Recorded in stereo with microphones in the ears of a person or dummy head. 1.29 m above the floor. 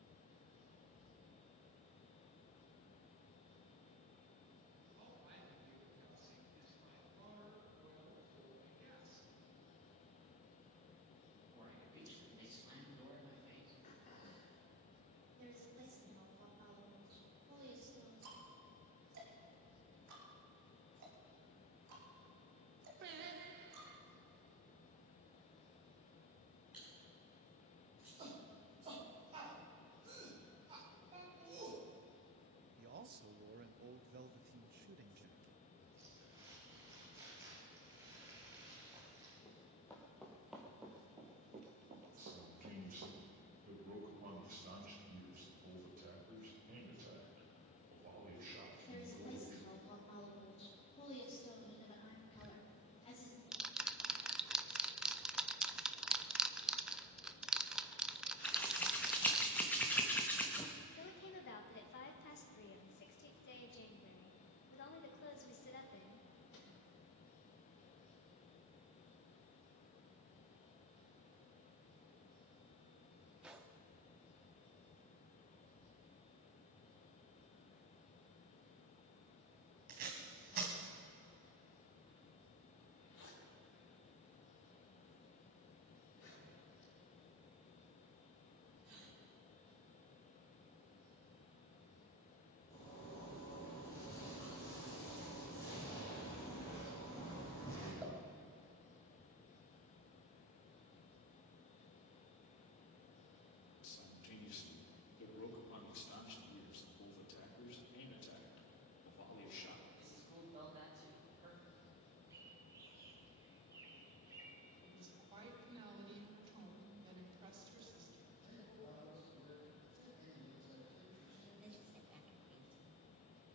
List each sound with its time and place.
5.0 s a woman speaking: 55° right (ahead or behind), 7 m
11.5 s a man speaking: 15° right (ahead or behind), 7.5 m
13.8 s throat clearing: 40° left (ahead or behind), 2 m
15.4 s a woman speaking: 50° right (ahead or behind), 5 m
18.2 s ticking: 60° right (ahead or behind), 5 m
23.0 s singing: 55° right (ahead or behind), 1.6 m
26.7 s a camera shutter: 5° right (ahead or behind), 6.5 m
28.2 s a shout: 30° right (ahead or behind), 4 m
31.1 s a child speaking: 30° right (ahead or behind), 4.5 m
32.8 s a man speaking: 50° right (ahead or behind), 0.8 m
36.0 s crumpling: 15° right (ahead or behind), 4.5 m
39.5 s running footsteps: 20° left (ahead or behind), 2.5 m; by 43.2 s 55° right (ahead or behind), 2.5 m
42.2 s a man speaking: 40° right (ahead or behind), 5 m
48.9 s a woman speaking: 30° left (ahead or behind), 2.5 m
52.4 s ticking: 5° right (ahead or behind), 0.5 m
58.4 s scissors: 5° left (ahead or behind), 1.2 m
61.0 s a woman speaking: 50° left (ahead or behind), 1.9 m
66.5 s a microwave: 70° left (ahead or behind), 4.5 m
73.4 s a gunshot: centre (ahead or behind), 1.0 m
79.9 s tape being pulled: 40° right (ahead or behind), 2 m
82.8 s a zipper: 85° left, 5 m
88.8 s a gasp: 70° right (ahead or behind), 4.5 m
92.7 s a zipper: 15° left (ahead or behind), 6 m
98.0 s a pop: 5° right (ahead or behind), 3 m
103.8 s a man speaking: 70° left (ahead or behind), 3 m
109.9 s a man speaking: 30° right (ahead or behind), 7 m
112.3 s a bird: 10° right (ahead or behind), 1.9 m
114.8 s a woman speaking: 25° right (ahead or behind), 4 m
118.3 s a man speaking: 25° left (ahead or behind), 6 m
121.6 s a woman speaking: 5° right (ahead or behind), 3 m